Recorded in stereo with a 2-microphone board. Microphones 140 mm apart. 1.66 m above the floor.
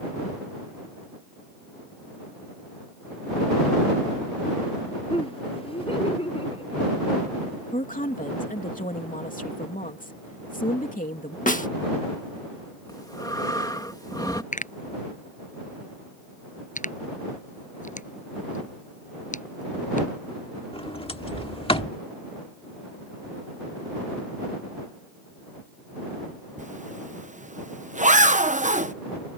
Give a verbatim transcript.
Her convent and adjoining monastery for monks soon became the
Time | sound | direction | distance
5.1 | laughter | 45° left (ahead or behind) | ?
7.7 | a woman speaking | 75° left (ahead or behind) | ?
11.5 | a snare drum | 70° left (ahead or behind) | ?
12.9 | breathing | 25° left (ahead or behind) | ?
14.5 | a pop | 65° left (ahead or behind) | ?
20.7 | a sliding door | 40° left (ahead or behind) | ?
26.6 | a zipper | 65° right (ahead or behind) | ?